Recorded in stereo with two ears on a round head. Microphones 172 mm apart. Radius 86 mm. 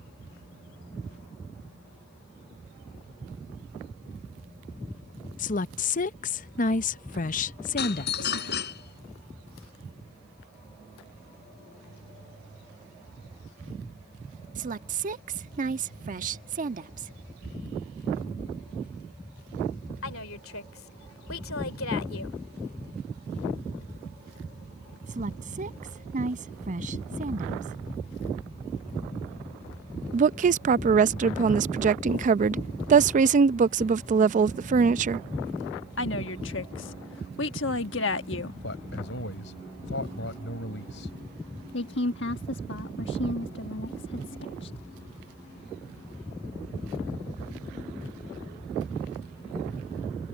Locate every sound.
5.4 s a woman speaking: 40° left (ahead or behind)
7.8 s a doorbell: 60° left (ahead or behind)
14.6 s a woman speaking: 45° right (ahead or behind)
20.0 s a woman speaking: 80° left
25.1 s a woman speaking: 45° right (ahead or behind)
30.1 s a woman speaking: 40° right (ahead or behind)
36.0 s a woman speaking: 65° left (ahead or behind)
38.6 s a man speaking: 65° left (ahead or behind)
41.7 s a woman speaking: 65° left (ahead or behind)